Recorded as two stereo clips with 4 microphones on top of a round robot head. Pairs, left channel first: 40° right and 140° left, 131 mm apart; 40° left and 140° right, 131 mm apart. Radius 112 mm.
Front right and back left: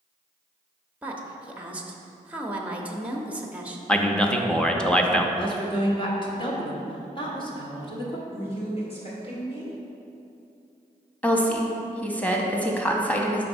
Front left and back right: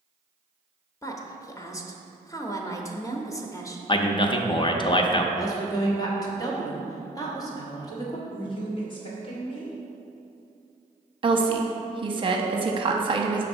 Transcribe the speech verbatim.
But he asked, how am I to know this, Akash? I knew nothing more until I found As we're going back to Dublin, that was out of the question. Were you expecting me? Elsie, he said as he caught sight of his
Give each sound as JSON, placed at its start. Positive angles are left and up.
{"t": 1.0, "sound": "a woman speaking", "azimuth_deg": 70, "distance_m": 0.7}
{"t": 3.9, "sound": "a man speaking", "azimuth_deg": 35, "distance_m": 0.7}
{"t": 5.3, "sound": "a woman speaking", "azimuth_deg": -10, "distance_m": 1.4}
{"t": 8.3, "sound": "a woman speaking", "azimuth_deg": -5, "distance_m": 2.0}
{"t": 11.2, "sound": "a woman speaking", "azimuth_deg": -115, "distance_m": 0.9}